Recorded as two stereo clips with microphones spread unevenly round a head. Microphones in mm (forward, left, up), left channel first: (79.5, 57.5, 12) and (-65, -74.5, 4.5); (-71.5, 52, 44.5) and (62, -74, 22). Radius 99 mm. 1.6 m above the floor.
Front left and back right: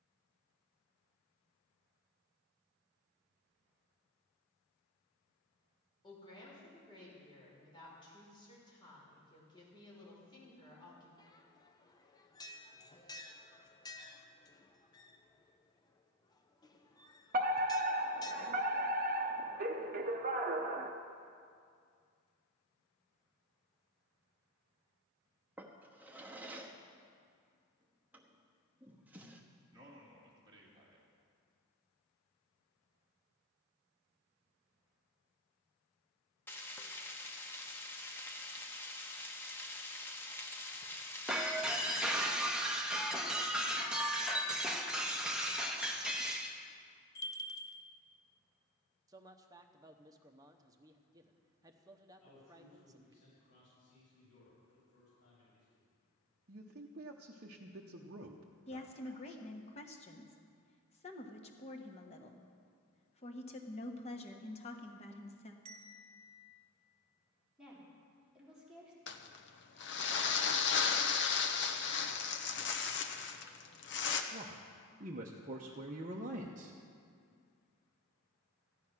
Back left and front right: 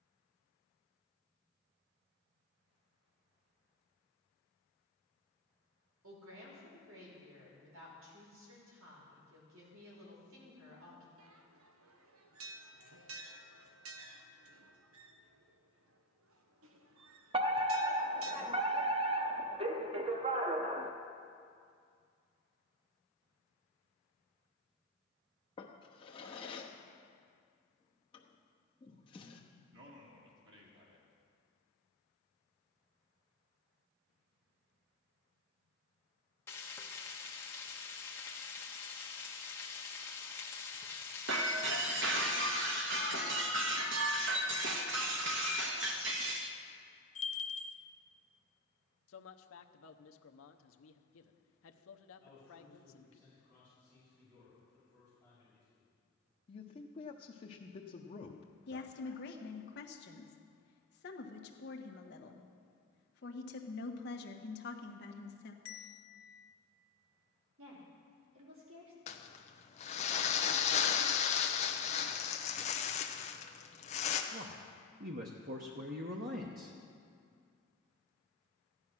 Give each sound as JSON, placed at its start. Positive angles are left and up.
{"t": 6.0, "sound": "a woman speaking", "azimuth_deg": -25, "distance_m": 4.5}
{"t": 11.2, "sound": "a bell", "azimuth_deg": -30, "distance_m": 0.9}
{"t": 17.3, "sound": "a fire alarm", "azimuth_deg": -95, "distance_m": 1.0}
{"t": 25.6, "sound": "a drawer", "azimuth_deg": 140, "distance_m": 1.0}
{"t": 29.7, "sound": "a man speaking", "azimuth_deg": -70, "distance_m": 2.0}
{"t": 36.5, "sound": "frying", "azimuth_deg": 100, "distance_m": 1.0}
{"t": 41.3, "sound": "breaking glass", "azimuth_deg": -50, "distance_m": 1.1}
{"t": 47.1, "sound": "a bell", "azimuth_deg": 110, "distance_m": 0.6}
{"t": 49.1, "sound": "a man speaking", "azimuth_deg": 150, "distance_m": 0.9}
{"t": 52.2, "sound": "a man speaking", "azimuth_deg": 30, "distance_m": 7.0}
{"t": 56.5, "sound": "a man speaking", "azimuth_deg": -175, "distance_m": 0.7}
{"t": 58.7, "sound": "a woman speaking", "azimuth_deg": 100, "distance_m": 1.3}
{"t": 65.7, "sound": "a bell", "azimuth_deg": 160, "distance_m": 0.8}
{"t": 67.6, "sound": "a woman speaking", "azimuth_deg": -50, "distance_m": 4.0}
{"t": 69.1, "sound": "crumpling", "azimuth_deg": 80, "distance_m": 0.9}
{"t": 74.3, "sound": "a man speaking", "azimuth_deg": -85, "distance_m": 0.9}